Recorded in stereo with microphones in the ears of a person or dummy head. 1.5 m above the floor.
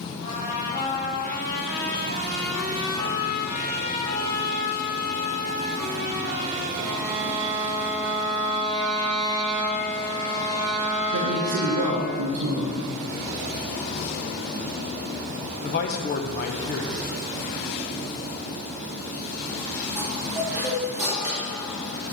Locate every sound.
0.2 s a trumpet: 50° left (ahead or behind), 1.3 m
6.8 s a violin: 65° right (ahead or behind), 0.7 m
11.1 s a man speaking: 50° right (ahead or behind), 0.7 m
15.6 s a man speaking: 50° left (ahead or behind), 0.7 m
19.9 s a chime: 5° right (ahead or behind), 2.5 m